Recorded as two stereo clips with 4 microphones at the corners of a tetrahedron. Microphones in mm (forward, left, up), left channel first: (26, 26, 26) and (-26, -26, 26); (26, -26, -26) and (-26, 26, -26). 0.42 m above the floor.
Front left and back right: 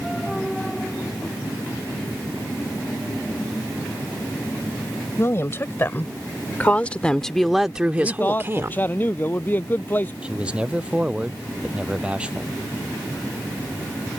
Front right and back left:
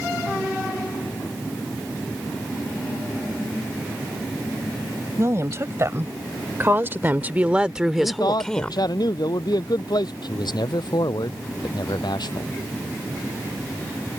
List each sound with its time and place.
5.2 s a woman speaking: 95° left; by 8.8 s 110° right
8.0 s a man speaking: 20° right
10.2 s a man speaking: 60° right